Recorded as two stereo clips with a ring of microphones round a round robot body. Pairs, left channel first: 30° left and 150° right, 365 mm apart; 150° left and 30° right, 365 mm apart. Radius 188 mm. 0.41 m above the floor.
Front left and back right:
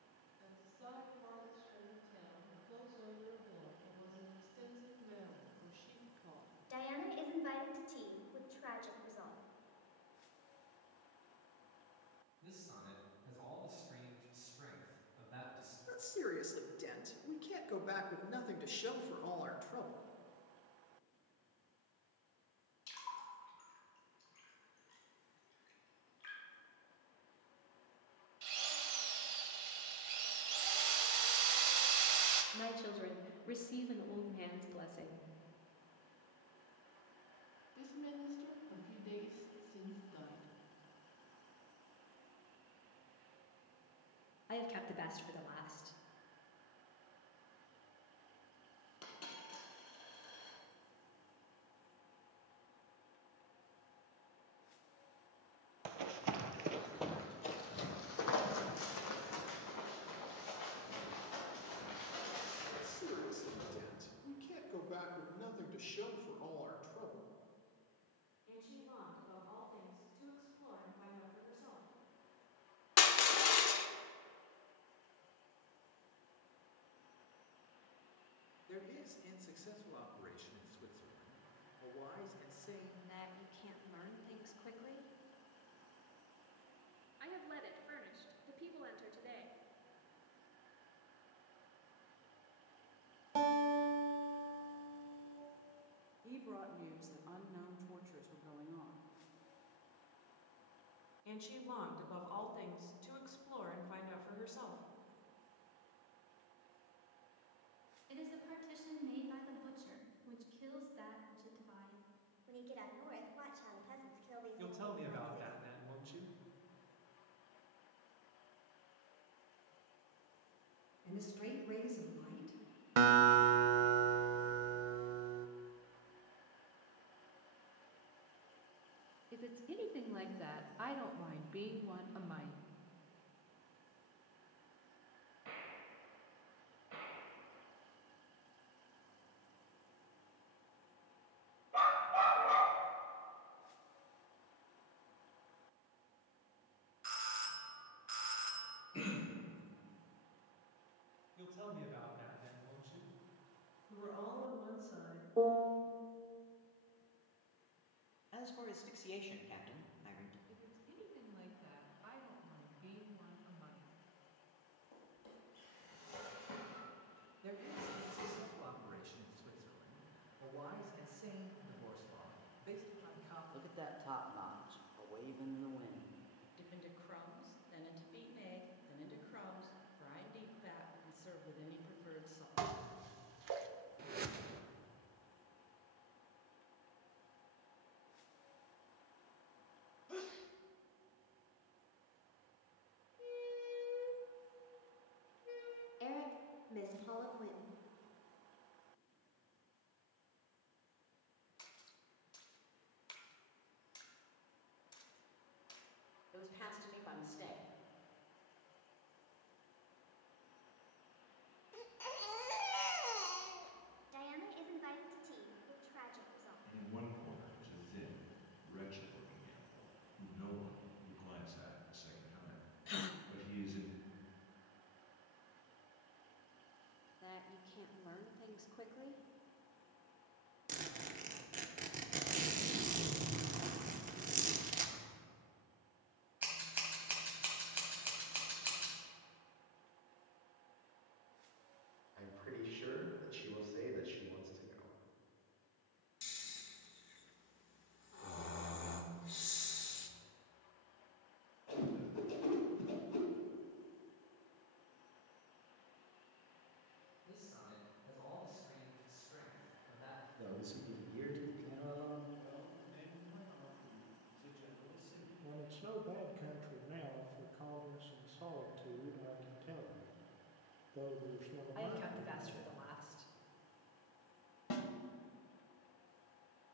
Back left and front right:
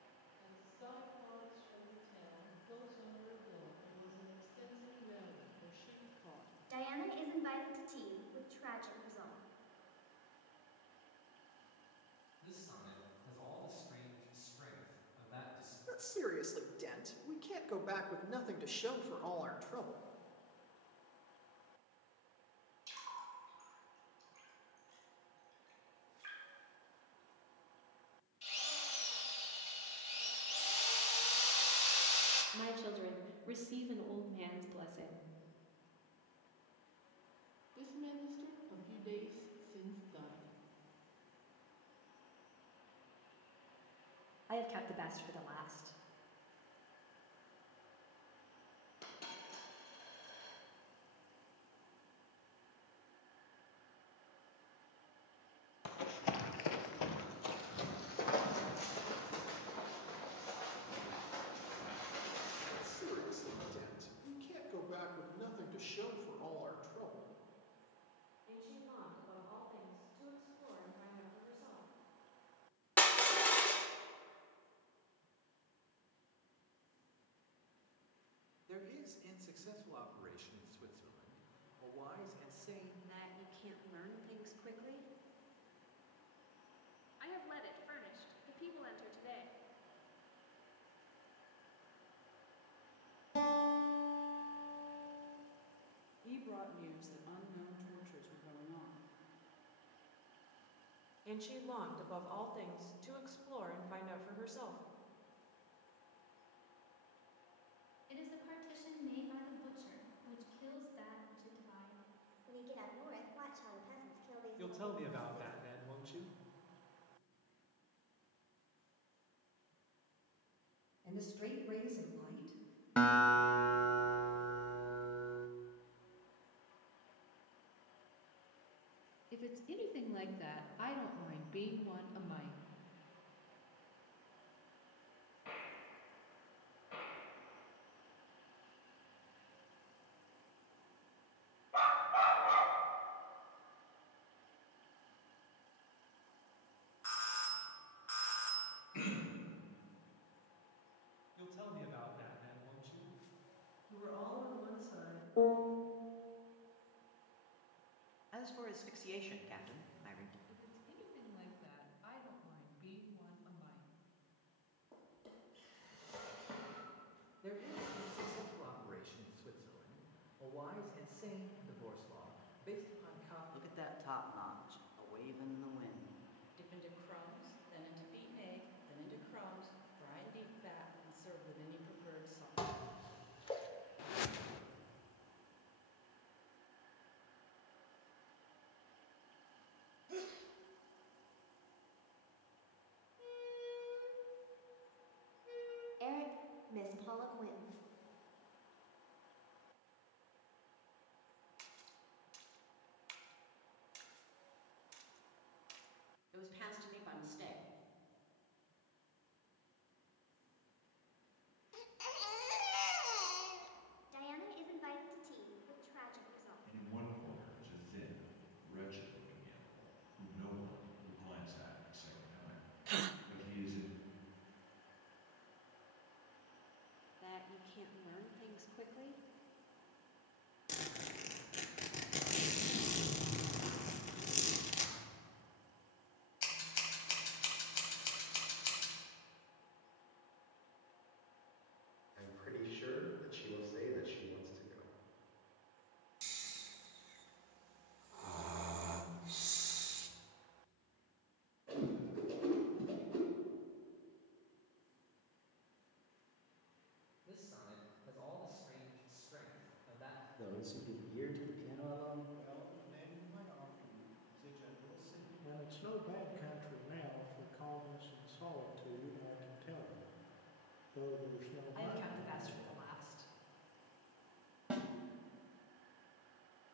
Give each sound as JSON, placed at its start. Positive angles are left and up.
{"t": 0.4, "sound": "a woman speaking", "azimuth_deg": 165, "distance_m": 3.5}
{"t": 6.7, "sound": "a woman speaking", "azimuth_deg": 20, "distance_m": 1.8}
{"t": 12.4, "sound": "a man speaking", "azimuth_deg": 180, "distance_m": 3.0}
{"t": 15.9, "sound": "a woman speaking", "azimuth_deg": 60, "distance_m": 1.0}
{"t": 22.9, "sound": "a splash", "azimuth_deg": 50, "distance_m": 3.0}
{"t": 28.4, "sound": "a drill", "azimuth_deg": -135, "distance_m": 1.2}
{"t": 32.5, "sound": "a woman speaking", "azimuth_deg": 15, "distance_m": 1.1}
{"t": 37.8, "sound": "a woman speaking", "azimuth_deg": 35, "distance_m": 1.7}
{"t": 44.5, "sound": "a woman speaking", "azimuth_deg": 45, "distance_m": 1.0}
{"t": 49.0, "sound": "a dropped coin", "azimuth_deg": 85, "distance_m": 2.5}
{"t": 55.9, "sound": "running footsteps", "azimuth_deg": -165, "distance_m": 0.8}
{"t": 62.7, "sound": "a woman speaking", "azimuth_deg": 90, "distance_m": 1.4}
{"t": 68.5, "sound": "a woman speaking", "azimuth_deg": 25, "distance_m": 1.9}
{"t": 73.0, "sound": "crushing", "azimuth_deg": 65, "distance_m": 0.7}
{"t": 78.7, "sound": "a man speaking", "azimuth_deg": -10, "distance_m": 1.1}
{"t": 83.1, "sound": "a woman speaking", "azimuth_deg": 20, "distance_m": 1.1}
{"t": 87.2, "sound": "a woman speaking", "azimuth_deg": 170, "distance_m": 0.9}
{"t": 93.3, "sound": "a guitar", "azimuth_deg": -145, "distance_m": 0.9}
{"t": 96.2, "sound": "a woman speaking", "azimuth_deg": 145, "distance_m": 1.0}
{"t": 101.2, "sound": "a woman speaking", "azimuth_deg": 60, "distance_m": 1.4}
{"t": 108.1, "sound": "a woman speaking", "azimuth_deg": 160, "distance_m": 2.5}
{"t": 112.5, "sound": "a woman speaking", "azimuth_deg": -110, "distance_m": 1.7}
{"t": 114.6, "sound": "a man speaking", "azimuth_deg": -120, "distance_m": 1.2}
{"t": 121.0, "sound": "a woman speaking", "azimuth_deg": 70, "distance_m": 2.5}
{"t": 123.0, "sound": "a guitar", "azimuth_deg": -125, "distance_m": 0.6}
{"t": 129.3, "sound": "a woman speaking", "azimuth_deg": 135, "distance_m": 0.8}
{"t": 135.4, "sound": "a gunshot", "azimuth_deg": 180, "distance_m": 2.0}
{"t": 141.7, "sound": "a dog barking", "azimuth_deg": 140, "distance_m": 4.0}
{"t": 147.0, "sound": "a doorbell", "azimuth_deg": -135, "distance_m": 1.3}
{"t": 148.9, "sound": "throat clearing", "azimuth_deg": 105, "distance_m": 2.0}
{"t": 151.4, "sound": "a man speaking", "azimuth_deg": 140, "distance_m": 2.5}
{"t": 153.9, "sound": "a woman speaking", "azimuth_deg": 100, "distance_m": 3.5}
{"t": 155.4, "sound": "a piano", "azimuth_deg": 150, "distance_m": 0.8}
{"t": 158.3, "sound": "a man speaking", "azimuth_deg": 65, "distance_m": 0.9}
{"t": 160.5, "sound": "a woman speaking", "azimuth_deg": 170, "distance_m": 1.9}
{"t": 164.9, "sound": "a drawer", "azimuth_deg": 60, "distance_m": 4.0}
{"t": 167.4, "sound": "a man speaking", "azimuth_deg": -115, "distance_m": 1.2}
{"t": 173.5, "sound": "a man speaking", "azimuth_deg": 140, "distance_m": 1.0}
{"t": 176.6, "sound": "a woman speaking", "azimuth_deg": 85, "distance_m": 1.3}
{"t": 182.6, "sound": "dishes clattering", "azimuth_deg": -135, "distance_m": 0.7}
{"t": 184.0, "sound": "a whoosh", "azimuth_deg": 145, "distance_m": 0.6}
{"t": 190.1, "sound": "a sneeze", "azimuth_deg": -55, "distance_m": 1.1}
{"t": 193.2, "sound": "a squeak", "azimuth_deg": 40, "distance_m": 1.5}
{"t": 196.0, "sound": "a woman speaking", "azimuth_deg": -15, "distance_m": 1.1}
{"t": 201.6, "sound": "a splash", "azimuth_deg": -45, "distance_m": 1.0}
{"t": 206.3, "sound": "a woman speaking", "azimuth_deg": -45, "distance_m": 1.5}
{"t": 211.7, "sound": "a baby crying", "azimuth_deg": 115, "distance_m": 0.7}
{"t": 214.1, "sound": "a woman speaking", "azimuth_deg": 180, "distance_m": 1.3}
{"t": 216.7, "sound": "a man speaking", "azimuth_deg": 80, "distance_m": 3.0}
{"t": 222.9, "sound": "a gasp", "azimuth_deg": -30, "distance_m": 0.5}
{"t": 227.2, "sound": "a woman speaking", "azimuth_deg": 95, "distance_m": 0.8}
{"t": 230.7, "sound": "a zipper", "azimuth_deg": -175, "distance_m": 0.7}
{"t": 236.4, "sound": "scissors", "azimuth_deg": 125, "distance_m": 1.9}
{"t": 242.2, "sound": "a man speaking", "azimuth_deg": -160, "distance_m": 2.5}
{"t": 246.2, "sound": "snoring", "azimuth_deg": -20, "distance_m": 0.8}
{"t": 251.7, "sound": "a whoosh", "azimuth_deg": 25, "distance_m": 3.0}
{"t": 257.3, "sound": "a man speaking", "azimuth_deg": 55, "distance_m": 1.9}
{"t": 260.4, "sound": "a man speaking", "azimuth_deg": -135, "distance_m": 1.6}
{"t": 262.3, "sound": "a man speaking", "azimuth_deg": 55, "distance_m": 3.0}
{"t": 265.4, "sound": "a man speaking", "azimuth_deg": 160, "distance_m": 0.9}
{"t": 271.8, "sound": "a woman speaking", "azimuth_deg": 125, "distance_m": 2.0}
{"t": 274.7, "sound": "a snare drum", "azimuth_deg": 55, "distance_m": 1.2}